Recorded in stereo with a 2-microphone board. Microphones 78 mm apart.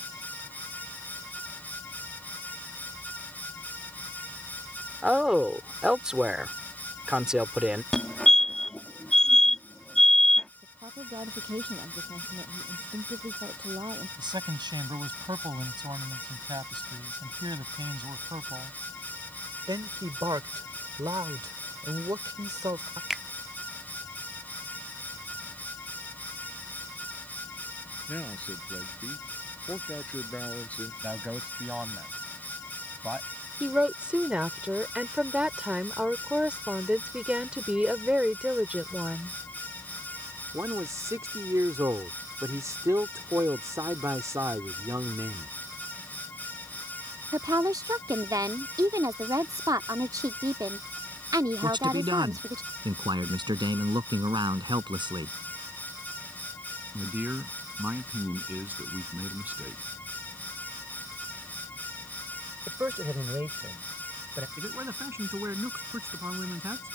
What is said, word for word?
Oh, elsewhere, Conseil put in. The proper gratification of the sentiment he instinctively felt to lie in. The second chamber was purple in its ornaments and tapestries, and here the panes were purple. Then he barked, loud, and worked himself up. Now, said Fledgeby, work out your balance and thou goest beyond them. But he wrote soon after, and from that time our correspondence began to be a very diligent one. One was sixty years old, but he still toiled side by side with young men. Her pallor struck him then, even as the red spot on her cheek deepened, and he held out his arms for the... inquired Mister Damon, looking around helplessly. My dear, my opinion is that we've made a mistake. At first it had enraged him, but... Is it where the fashion to wear nooks perched upon women's hats?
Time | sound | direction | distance
5.0 | a man speaking | 10° right (ahead or behind) | ?
7.9 | a fire alarm | 5° left (ahead or behind) | ?
10.6 | a woman speaking | 85° right | ?
14.2 | a man speaking | 80° right | ?
19.7 | a man speaking | 65° right (ahead or behind) | ?
23.1 | a finger snap | 5° right (ahead or behind) | ?
28.1 | a man speaking | 20° left (ahead or behind) | ?
31.0 | a man speaking | 15° right (ahead or behind) | ?
33.6 | a woman speaking | 15° right (ahead or behind) | ?
40.5 | a man speaking | 45° right (ahead or behind) | ?
47.3 | a woman speaking | 50° right (ahead or behind) | ?
51.6 | a man speaking | 80° right | ?
56.9 | a man speaking | 20° right (ahead or behind) | ?
62.7 | a man speaking | 35° right (ahead or behind) | ?
64.6 | a man speaking | 35° right (ahead or behind) | ?